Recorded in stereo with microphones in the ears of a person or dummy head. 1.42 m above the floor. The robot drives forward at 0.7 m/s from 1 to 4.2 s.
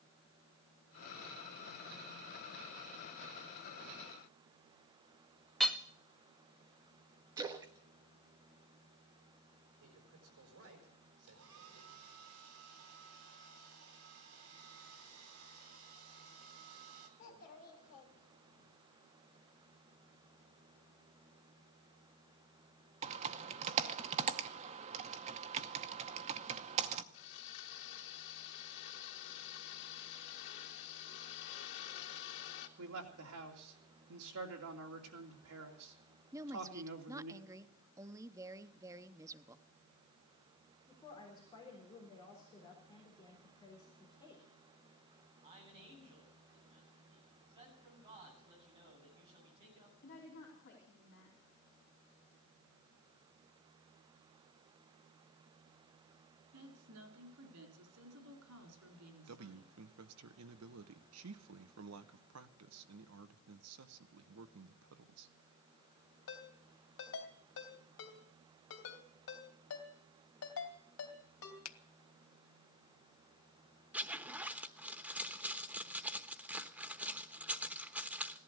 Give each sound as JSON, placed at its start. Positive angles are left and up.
{"t": 5.6, "sound": "hammering", "side_deg": -5, "distance_m": 0.7}
{"t": 7.4, "sound": "a splash", "side_deg": -20, "distance_m": 1.1}
{"t": 9.8, "sound": "a man speaking", "side_deg": -70, "distance_m": 6.5}
{"t": 11.3, "sound": "a hair dryer", "side_deg": -85, "distance_m": 3.5}
{"t": 17.2, "sound": "a child speaking", "side_deg": 40, "distance_m": 3.5}
{"t": 23.0, "sound": "typing on a keyboard", "side_deg": -30, "distance_m": 0.8}
{"t": 27.1, "sound": "sawing", "side_deg": 65, "distance_m": 2.5}
{"t": 32.8, "sound": "a man speaking", "side_deg": -85, "distance_m": 2.5}
{"t": 36.3, "sound": "a woman speaking", "side_deg": -15, "distance_m": 0.8}
{"t": 40.9, "sound": "a woman speaking", "side_deg": 20, "distance_m": 3.5}
{"t": 45.4, "sound": "a man speaking", "side_deg": -25, "distance_m": 8.0}
{"t": 50.0, "sound": "a woman speaking", "side_deg": 55, "distance_m": 4.0}
{"t": 56.5, "sound": "a woman speaking", "side_deg": -90, "distance_m": 4.0}
{"t": 59.3, "sound": "a man speaking", "side_deg": -75, "distance_m": 1.0}
{"t": 66.3, "sound": "a ringtone", "side_deg": 70, "distance_m": 3.0}
{"t": 71.7, "sound": "a finger snap", "side_deg": 75, "distance_m": 0.6}
{"t": 73.9, "sound": "a zipper", "side_deg": -5, "distance_m": 1.1}